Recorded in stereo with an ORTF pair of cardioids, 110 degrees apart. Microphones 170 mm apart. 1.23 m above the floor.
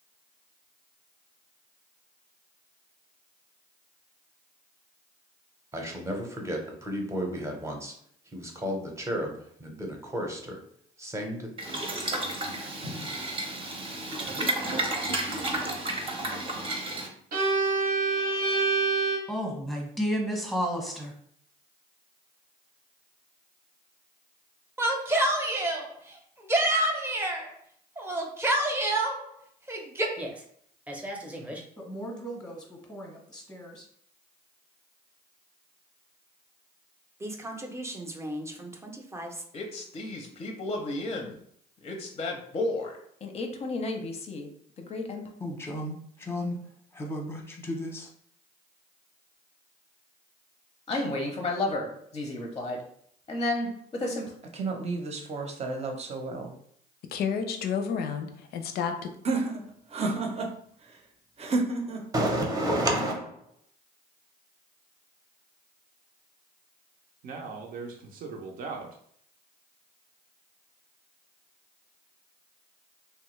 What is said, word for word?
I shall never forget a pretty boy we had once. He was called the Cherub and had been a chorister, sang to... Oh, my dear Miss Hollister. We'll kill you! Get out here! We'll kill you! Get... Yes, as fast as English. But more drill ghosts were pouring up the stairs. These contributions range from twenty-five... It's these people of the inn. It's that boy. In eight twenty-nine B C, the great empire... Oh, John, John, have I brought you to this? I am waiting for my lover, Zizi replied. And then, with a simple... I cannot leave this forest that I love so well. The carriage drove around and stopped at... Now there's considerable doubt.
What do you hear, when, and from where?
5.7 s a man speaking: 15° right, 0.8 m
11.6 s boiling: 30° right, 0.7 m
17.3 s a violin: 60° right, 0.8 m
19.3 s a woman speaking: straight ahead, 0.9 m
24.8 s a shout: 15° right, 0.8 m
30.2 s a man speaking: 5° right, 0.7 m
31.8 s a woman speaking: 5° left, 0.9 m
37.2 s a woman speaking: 15° right, 0.6 m
39.5 s a man speaking: 35° left, 0.6 m
43.2 s a woman speaking: 40° left, 0.6 m
45.4 s a man speaking: 15° left, 0.7 m
50.9 s a man speaking: 25° left, 0.6 m
54.4 s a woman speaking: 40° right, 0.7 m
57.0 s a woman speaking: 65° left, 0.5 m
59.2 s laughter: 35° right, 0.6 m
62.1 s a bell: 20° right, 0.7 m
67.2 s a man speaking: 60° right, 0.6 m